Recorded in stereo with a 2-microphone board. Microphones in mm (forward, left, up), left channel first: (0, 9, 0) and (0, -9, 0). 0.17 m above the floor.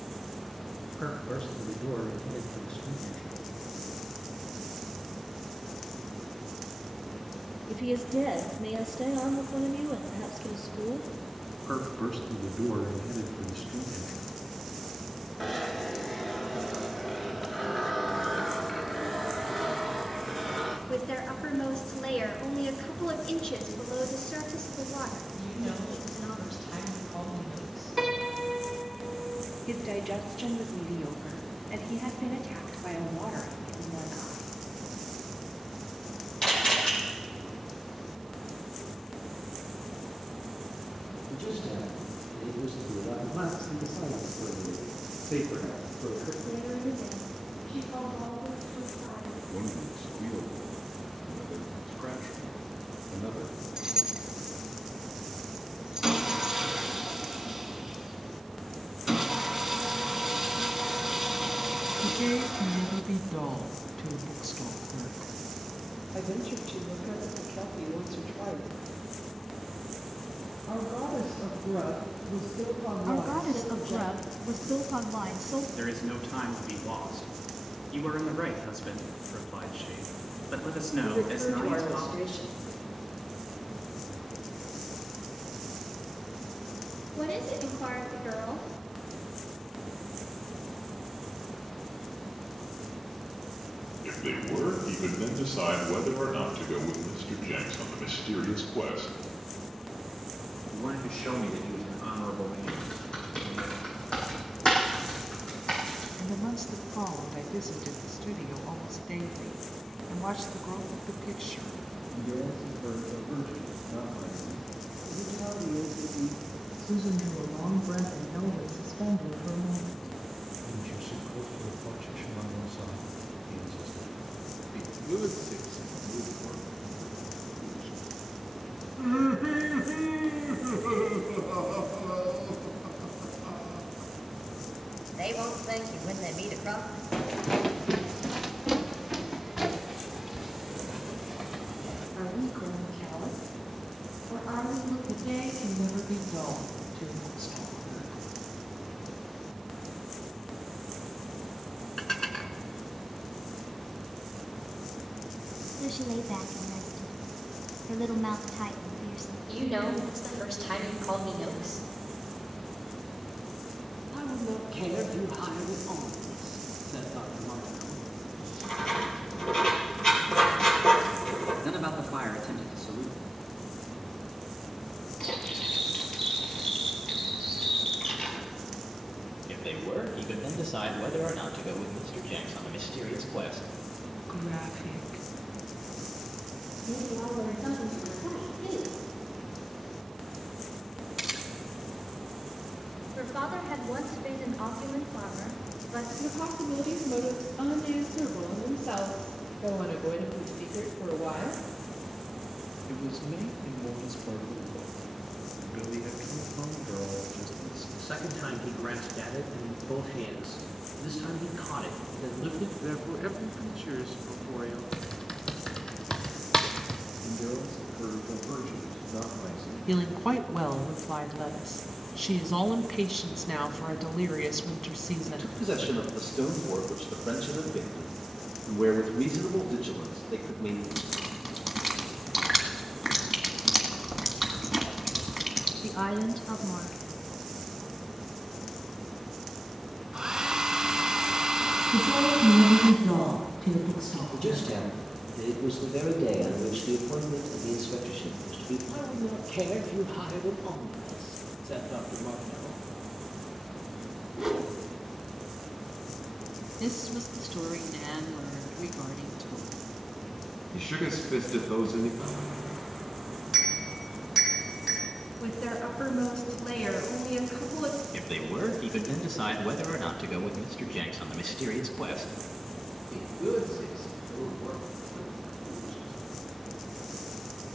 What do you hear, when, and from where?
1.0 s a man speaking: 55° left (ahead or behind), 2 m
7.7 s a woman speaking: 15° left (ahead or behind), 3 m
11.7 s a man speaking: 10° left (ahead or behind), 2 m
15.4 s a zipper: 15° left (ahead or behind), 1.2 m
20.9 s a woman speaking: 50° left (ahead or behind), 2.5 m
25.4 s a woman speaking: 10° left (ahead or behind), 7.5 m
28.0 s a piano: 10° right (ahead or behind), 1.6 m
29.7 s a woman speaking: 10° left (ahead or behind), 2.5 m
36.4 s a camera shutter: 40° left (ahead or behind), 6 m
41.3 s a man speaking: 60° left (ahead or behind), 5 m
42.9 s a man speaking: 70° left (ahead or behind), 5 m
46.4 s a woman speaking: 65° left (ahead or behind), 6.5 m
49.5 s a man speaking: 30° left (ahead or behind), 3 m
53.8 s keys jangling: 40° right (ahead or behind), 1.0 m
56.0 s sawing: 10° right (ahead or behind), 1.2 m
62.0 s a woman speaking: 20° left (ahead or behind), 1.5 m
66.1 s a woman speaking: 30° left (ahead or behind), 4.5 m
70.7 s a woman speaking: 45° left (ahead or behind), 3 m
73.1 s a woman speaking: 5° right (ahead or behind), 1.1 m
75.8 s a man speaking: 20° left (ahead or behind), 2.5 m
81.0 s a man speaking: 40° left (ahead or behind), 9 m
87.2 s a woman speaking: 60° left (ahead or behind), 3.5 m
94.0 s a man speaking: 45° left (ahead or behind), 4.5 m
100.7 s a man speaking: 50° left (ahead or behind), 8.5 m
102.7 s typing on a keyboard: 70° left (ahead or behind), 7.5 m
106.2 s a woman speaking: 20° left (ahead or behind), 1.7 m
112.1 s a man speaking: 25° left (ahead or behind), 3.5 m
116.8 s a woman speaking: 35° left (ahead or behind), 7.5 m
120.7 s a man speaking: centre (ahead or behind), 3 m
124.7 s a man speaking: 35° left (ahead or behind), 2.5 m
129.0 s laughter: 25° right (ahead or behind), 1.9 m
135.2 s a woman speaking: 20° right (ahead or behind), 2.5 m
137.1 s footsteps: 25° left (ahead or behind), 0.8 m; by 142.1 s centre (ahead or behind), 3.5 m
142.2 s a woman speaking: 45° left (ahead or behind), 6.5 m
145.1 s a woman speaking: 40° left (ahead or behind), 5 m
152.0 s dishes clattering: 25° left (ahead or behind), 1.1 m
155.8 s a woman speaking: 5° left (ahead or behind), 1.4 m
159.5 s a woman speaking: 15° left (ahead or behind), 7 m
164.1 s a man speaking: 10° right (ahead or behind), 6.5 m
168.4 s writing: 40° left (ahead or behind), 3.5 m
171.6 s a man speaking: centre (ahead or behind), 1.7 m
175.2 s cutlery clinking: 40° left (ahead or behind), 2.5 m
179.5 s a man speaking: 50° left (ahead or behind), 3.5 m
184.3 s a woman speaking: 30° left (ahead or behind), 2 m
186.8 s a woman speaking: 70° left (ahead or behind), 5 m
191.2 s a camera shutter: 5° right (ahead or behind), 1.9 m
193.2 s a woman speaking: 10° right (ahead or behind), 3.5 m
196.2 s a woman speaking: 75° left (ahead or behind), 3.5 m
202.9 s a man speaking: 20° left (ahead or behind), 2.5 m
208.0 s a man speaking: 30° left (ahead or behind), 2 m
212.8 s a man speaking: 15° right (ahead or behind), 1.6 m
214.9 s typing on a keyboard: 50° left (ahead or behind), 1.2 m
217.2 s a man speaking: 50° left (ahead or behind), 7 m
219.9 s a woman speaking: 10° left (ahead or behind), 1.1 m
225.3 s a man speaking: 40° left (ahead or behind), 4.5 m
230.9 s dripping: 5° left (ahead or behind), 1.6 m
235.8 s a woman speaking: 25° left (ahead or behind), 1.5 m
240.1 s a hair dryer: 40° right (ahead or behind), 1.6 m
241.9 s a woman speaking: 35° left (ahead or behind), 9 m
244.3 s a man speaking: 50° left (ahead or behind), 4.5 m
248.9 s a man speaking: 45° left (ahead or behind), 3.5 m
254.4 s a whoosh: 20° right (ahead or behind), 2 m
256.8 s a woman speaking: 5° right (ahead or behind), 1.2 m
260.7 s a man speaking: 35° left (ahead or behind), 2.0 m
262.2 s a bicycle bell: 5° left (ahead or behind), 4 m
265.4 s a woman speaking: 40° left (ahead or behind), 2.5 m
268.1 s a man speaking: 25° left (ahead or behind), 1.8 m
273.0 s a man speaking: 50° left (ahead or behind), 9 m